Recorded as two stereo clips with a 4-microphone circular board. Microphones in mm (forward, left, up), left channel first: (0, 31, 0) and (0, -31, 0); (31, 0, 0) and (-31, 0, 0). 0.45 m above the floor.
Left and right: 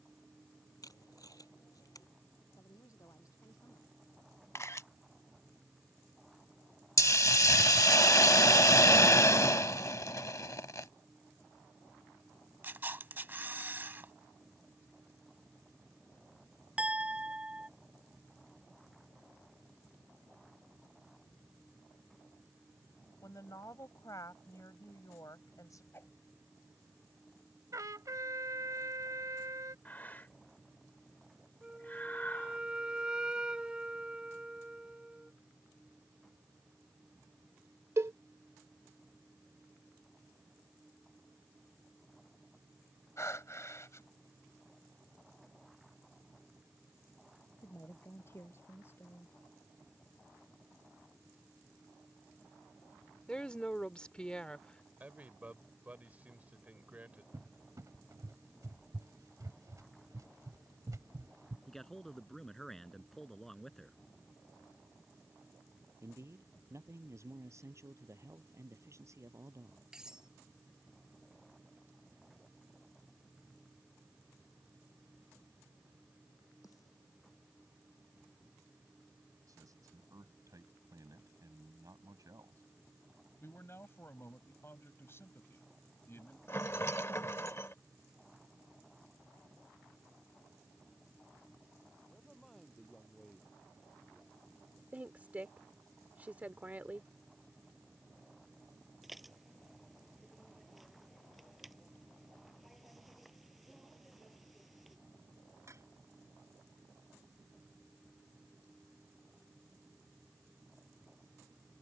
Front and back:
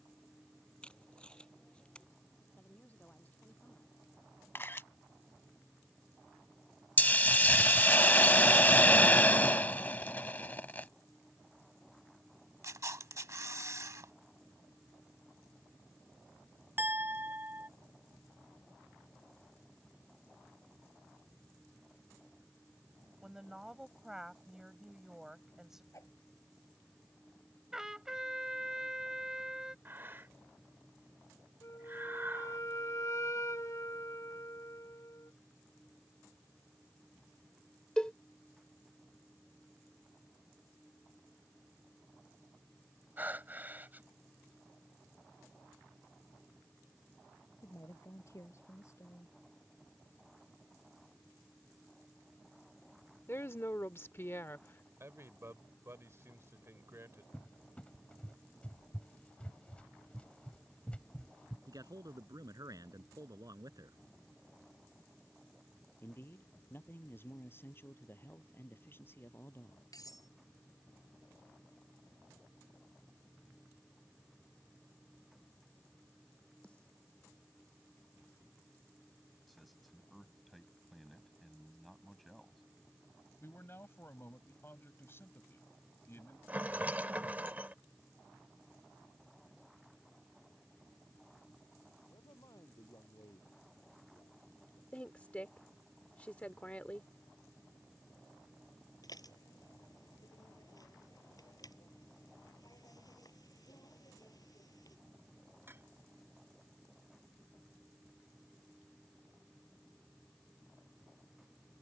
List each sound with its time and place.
0.8 s tape being pulled: 75° left
2.5 s a woman speaking: 65° left
4.5 s a camera shutter: 50° left
7.0 s a hiss: 60° left
12.6 s a camera shutter: 145° right
16.8 s a clink: 150° right
23.2 s a woman speaking: 100° left
25.9 s a whoosh: 40° left
27.7 s a trumpet: 100° right
29.9 s breathing: 140° left
31.6 s a flute: 20° right
38.0 s a cowbell: 70° right
43.2 s breathing: 125° left
47.6 s a woman speaking: 40° left
53.3 s a woman speaking: 20° left
55.0 s a man speaking: 150° right
57.3 s a cupboard door: 70° right
61.7 s a man speaking: 175° left
66.0 s a man speaking: 50° right
69.9 s cutlery clinking: 10° right
76.6 s a snare drum: 75° left
79.5 s a man speaking: 90° right
83.4 s a man speaking: 45° left
86.5 s a rattle: 125° left
92.1 s a man speaking: 5° left
94.9 s a woman speaking: 50° right
99.0 s dishes clattering: straight ahead
105.7 s dishes clattering: 130° right